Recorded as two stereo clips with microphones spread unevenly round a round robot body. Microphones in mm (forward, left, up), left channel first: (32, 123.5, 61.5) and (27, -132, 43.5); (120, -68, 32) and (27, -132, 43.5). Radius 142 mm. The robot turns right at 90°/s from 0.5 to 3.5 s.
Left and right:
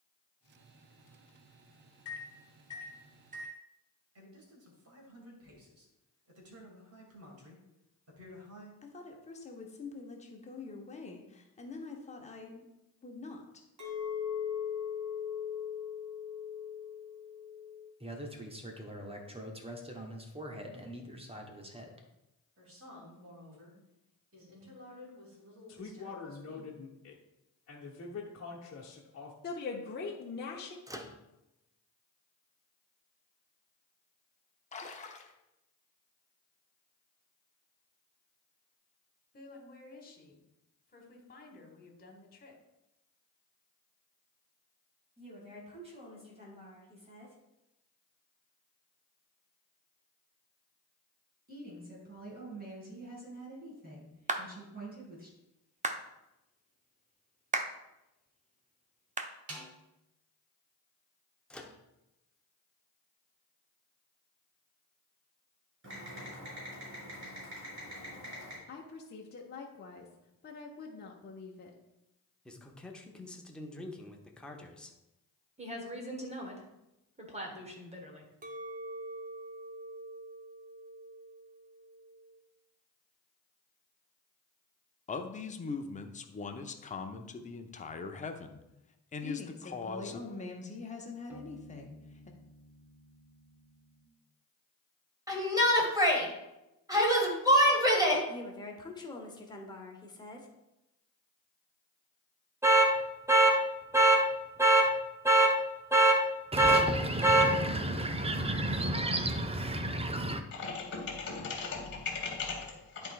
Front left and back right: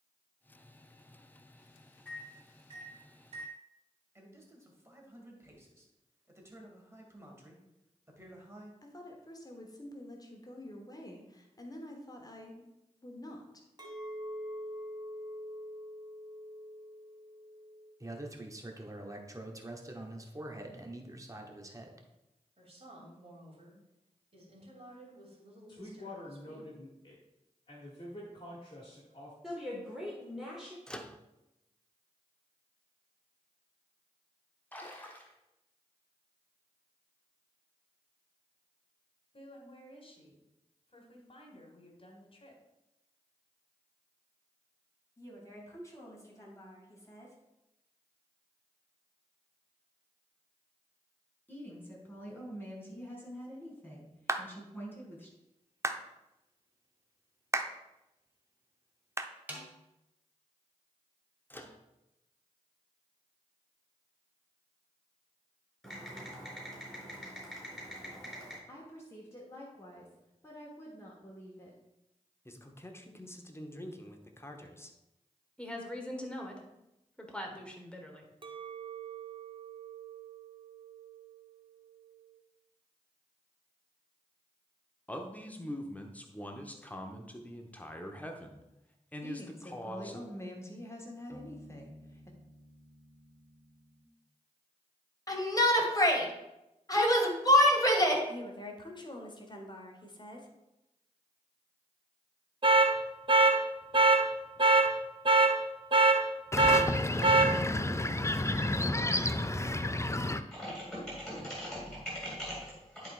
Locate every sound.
2.0 s a microwave: 105° left, 1.3 m; by 3.6 s 125° right, 1.3 m
4.2 s a man speaking: 80° right, 2.5 m
8.8 s a woman speaking: 35° left, 1.2 m
13.8 s a clink: 90° right, 2.5 m
18.0 s a man speaking: 110° right, 1.1 m
22.6 s a woman speaking: 120° right, 3 m
25.7 s a man speaking: 70° left, 1.1 m
29.4 s a woman speaking: 125° left, 1.0 m
30.9 s a microwave: 30° right, 0.8 m
34.7 s a splash: 70° left, 1.0 m
39.3 s a woman speaking: 40° left, 1.8 m
45.2 s a woman speaking: 25° right, 3.5 m
51.5 s a woman speaking: 35° right, 4 m
54.3 s a clap: 90° right, 0.7 m
59.5 s a snare drum: 70° right, 2 m
61.5 s a microwave: straight ahead, 0.9 m
65.8 s typing on a keyboard: 50° right, 4.5 m
68.7 s a woman speaking: 75° left, 1.1 m
72.5 s a man speaking: straight ahead, 1.1 m
75.6 s a woman speaking: 40° right, 1.8 m
78.4 s a clink: 125° right, 0.8 m
85.1 s a man speaking: 75° left, 0.7 m
89.2 s a woman speaking: 50° left, 1.3 m
91.3 s a piano: 15° right, 0.8 m
95.3 s a shout: 15° right, 2.5 m
98.3 s a woman speaking: 15° left, 1.6 m
102.6 s an alarm: 160° right, 0.9 m
106.5 s a bird: 25° right, 0.6 m
110.5 s typing on a keyboard: 115° left, 1.9 m